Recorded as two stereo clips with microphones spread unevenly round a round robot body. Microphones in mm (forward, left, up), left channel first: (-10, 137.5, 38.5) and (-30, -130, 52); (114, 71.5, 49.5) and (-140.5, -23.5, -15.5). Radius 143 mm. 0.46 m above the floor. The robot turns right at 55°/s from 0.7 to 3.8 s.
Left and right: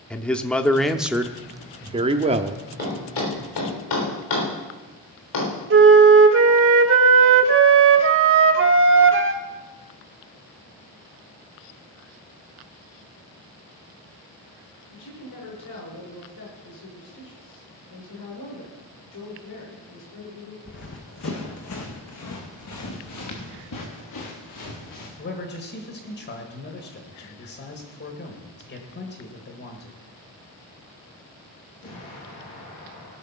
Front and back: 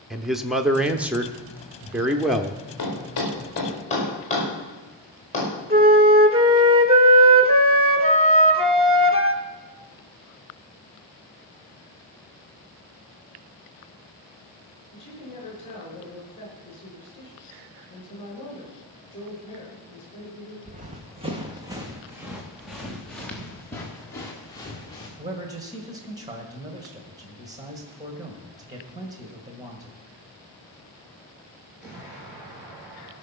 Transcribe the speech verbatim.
And his mother answered, "Very well." However, Josephus contrived another stratagem besides the foregoing to get plenty of what they wanted.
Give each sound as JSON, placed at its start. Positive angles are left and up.
{"t": 0.1, "sound": "a man speaking", "azimuth_deg": 155, "distance_m": 0.7}
{"t": 2.8, "sound": "a thud", "azimuth_deg": 30, "distance_m": 6.0}
{"t": 5.7, "sound": "a flute", "azimuth_deg": -115, "distance_m": 1.1}
{"t": 14.9, "sound": "a woman speaking", "azimuth_deg": 85, "distance_m": 7.0}
{"t": 20.6, "sound": "running footsteps", "azimuth_deg": 135, "distance_m": 2.0}
{"t": 25.2, "sound": "a man speaking", "azimuth_deg": 130, "distance_m": 1.8}
{"t": 31.8, "sound": "an explosion", "azimuth_deg": 110, "distance_m": 7.5}